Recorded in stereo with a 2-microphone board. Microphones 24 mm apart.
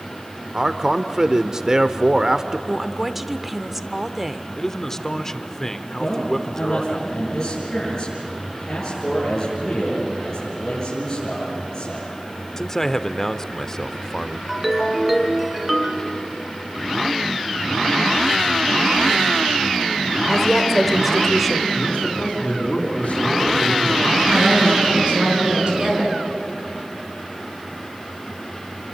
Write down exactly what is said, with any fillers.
Our confidence, therefore, after... Oh, I'm going to do penance all day. It is an astonishing thing how few weapons there are. In this appearance, ask for as real as the blazing star itself. Since I have announced myself a farmer... As yet, such institution.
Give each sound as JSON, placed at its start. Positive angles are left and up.
{"t": 0.5, "sound": "a man speaking", "side_deg": -25, "distance_m": 0.9}
{"t": 2.7, "sound": "a woman speaking", "side_deg": -5, "distance_m": 0.9}
{"t": 4.6, "sound": "a man speaking", "side_deg": 20, "distance_m": 0.8}
{"t": 6.0, "sound": "a man speaking", "side_deg": 20, "distance_m": 8.5}
{"t": 12.6, "sound": "a man speaking", "side_deg": 20, "distance_m": 0.8}
{"t": 14.5, "sound": "a ringtone", "side_deg": -5, "distance_m": 2.0}
{"t": 20.3, "sound": "a woman speaking", "side_deg": -5, "distance_m": 1.6}
{"t": 21.7, "sound": "a man speaking", "side_deg": 65, "distance_m": 5.0}
{"t": 24.3, "sound": "a woman speaking", "side_deg": -45, "distance_m": 6.5}